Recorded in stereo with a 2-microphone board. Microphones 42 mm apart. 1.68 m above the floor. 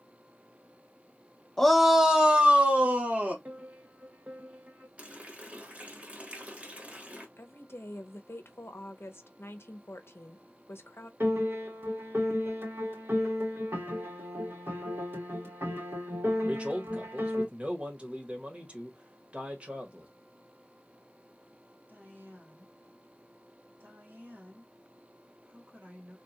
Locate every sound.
1.6 s a shout: 10° left (ahead or behind), 0.6 m; by 3.4 s 35° right (ahead or behind), 1.7 m
3.5 s a piano: 35° right (ahead or behind), 0.7 m
5.0 s a running tap: 35° right (ahead or behind), 0.9 m
7.4 s a woman speaking: 75° left (ahead or behind), 0.6 m
11.2 s a piano: 65° right (ahead or behind), 1.9 m
16.4 s a man speaking: 30° right (ahead or behind), 1.2 m
21.9 s a woman speaking: 55° right (ahead or behind), 1.9 m